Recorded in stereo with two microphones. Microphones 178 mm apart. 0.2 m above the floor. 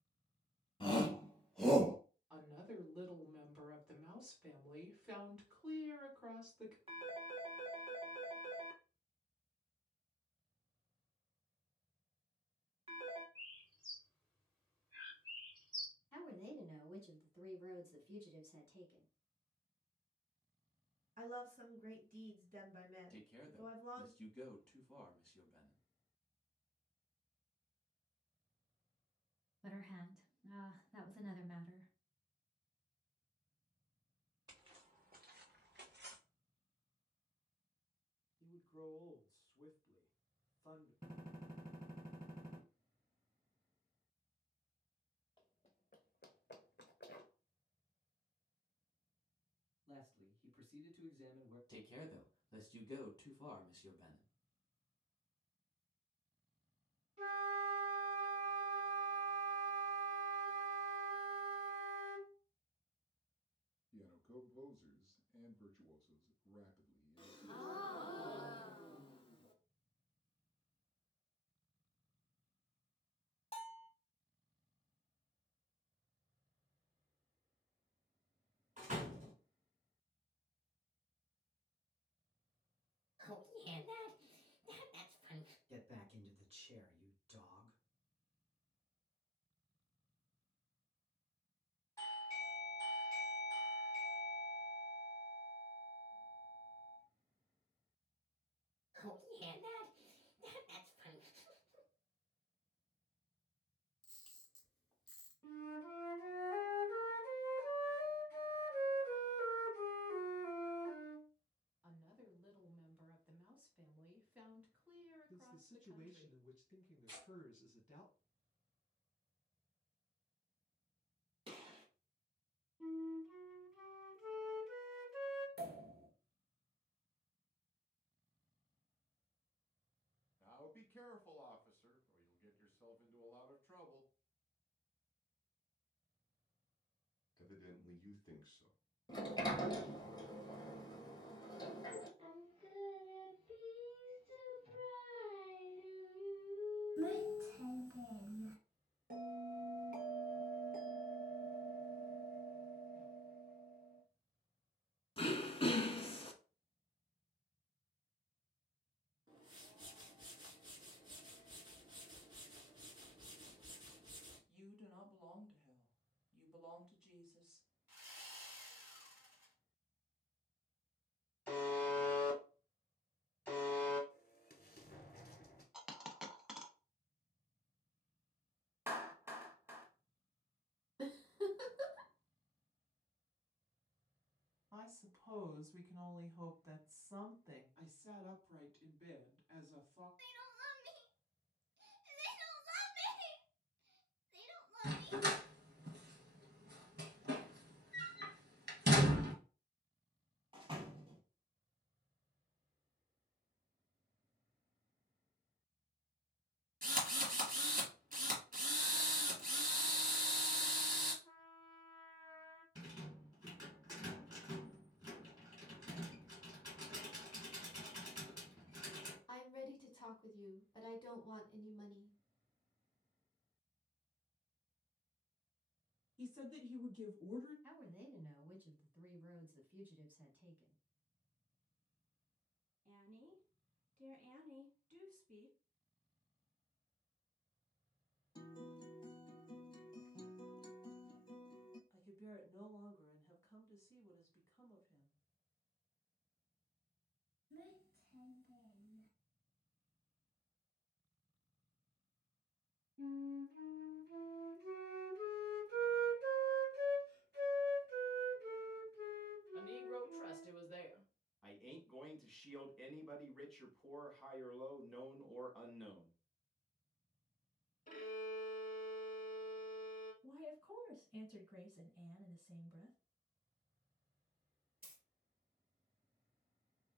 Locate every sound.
0.8 s a shout: 30° left (ahead or behind), 1.1 m; by 2.0 s 10° right (ahead or behind), 1.0 m
2.3 s a woman speaking: 5° right (ahead or behind), 1.5 m
6.9 s a phone ringing: 35° right (ahead or behind), 0.7 m
13.3 s a bird: 5° left (ahead or behind), 1.8 m
16.1 s a woman speaking: 15° left (ahead or behind), 1.1 m
21.2 s a woman speaking: 50° right (ahead or behind), 1.8 m
23.1 s a man speaking: 5° left (ahead or behind), 1.3 m
29.6 s a woman speaking: 5° right (ahead or behind), 1.0 m
34.5 s footsteps: 20° right (ahead or behind), 1.1 m; by 36.2 s 80° right, 1.5 m
38.4 s a man speaking: 20° left (ahead or behind), 1.0 m
41.0 s a gunshot: 20° right (ahead or behind), 1.4 m
45.4 s running footsteps: 25° left (ahead or behind), 0.9 m; by 47.3 s 70° left (ahead or behind), 1.0 m
49.9 s a man speaking: 35° right (ahead or behind), 2.0 m
51.7 s a man speaking: 20° left (ahead or behind), 1.3 m
57.2 s a flute: 35° right (ahead or behind), 2.0 m
63.9 s a man speaking: 5° left (ahead or behind), 1.2 m
67.2 s a gasp: 30° left (ahead or behind), 0.6 m
73.5 s a bell: 35° left (ahead or behind), 0.7 m
78.8 s a door slam: 45° right (ahead or behind), 1.5 m
83.2 s laughter: 30° right (ahead or behind), 1.2 m
85.7 s a man speaking: 35° right (ahead or behind), 1.8 m
92.0 s a doorbell: 15° left (ahead or behind), 1.5 m
98.9 s laughter: 30° right (ahead or behind), 1.3 m
104.0 s a camera shutter: centre (ahead or behind), 1.4 m
105.4 s a flute: 15° left (ahead or behind), 1.0 m
111.8 s a woman speaking: 10° right (ahead or behind), 1.1 m
115.3 s a man speaking: 30° left (ahead or behind), 1.7 m
117.1 s tearing paper: 25° right (ahead or behind), 1.8 m
121.5 s a gunshot: 30° right (ahead or behind), 1.4 m
122.8 s a flute: 5° right (ahead or behind), 0.7 m
125.6 s a pop: 65° right (ahead or behind), 1.2 m
130.4 s a man speaking: 10° left (ahead or behind), 1.2 m
137.4 s a man speaking: 25° left (ahead or behind), 1.1 m
139.1 s a sliding door: 25° left (ahead or behind), 0.8 m
142.2 s singing: 35° right (ahead or behind), 1.0 m
147.0 s a child speaking: 15° right (ahead or behind), 1.6 m
149.1 s a bell: 55° right (ahead or behind), 0.9 m
155.2 s throat clearing: 30° left (ahead or behind), 0.5 m
159.3 s a whoosh: 25° right (ahead or behind), 1.0 m
164.5 s a woman speaking: 5° right (ahead or behind), 1.4 m
167.9 s sawing: 10° right (ahead or behind), 1.6 m
171.5 s a buzzer: 10° left (ahead or behind), 1.1 m
174.1 s an explosion: 60° left (ahead or behind), 0.9 m
175.7 s a dropped coin: 5° right (ahead or behind), 0.6 m
178.9 s a clap: 15° right (ahead or behind), 0.8 m
181.0 s a giggle: 25° right (ahead or behind), 1.5 m
184.7 s a woman speaking: 20° right (ahead or behind), 1.1 m
187.8 s a woman speaking: 35° right (ahead or behind), 1.9 m
190.2 s crying: 85° right, 0.7 m
194.8 s a dog barking: 70° right (ahead or behind), 0.7 m
200.5 s a door slam: 30° right (ahead or behind), 0.8 m
206.8 s a drill: 50° right (ahead or behind), 1.4 m
211.2 s a trumpet: 20° left (ahead or behind), 0.9 m
212.8 s a rattle: 20° right (ahead or behind), 1.9 m
219.3 s a woman speaking: 25° left (ahead or behind), 1.1 m
226.2 s a woman speaking: 25° right (ahead or behind), 1.7 m
227.6 s a woman speaking: 10° right (ahead or behind), 1.0 m
232.8 s a woman speaking: 45° right (ahead or behind), 1.5 m
238.3 s a guitar: 25° left (ahead or behind), 0.6 m
241.9 s a woman speaking: 15° left (ahead or behind), 1.2 m
247.5 s a child speaking: 65° right (ahead or behind), 1.7 m
253.0 s a flute: 75° right (ahead or behind), 1.3 m
259.5 s a woman speaking: 35° right (ahead or behind), 2.0 m
261.4 s a man speaking: centre (ahead or behind), 1.1 m
267.9 s a violin: 50° left (ahead or behind), 0.8 m
270.2 s a woman speaking: 20° right (ahead or behind), 1.8 m
274.8 s a dropped coin: 60° right (ahead or behind), 1.0 m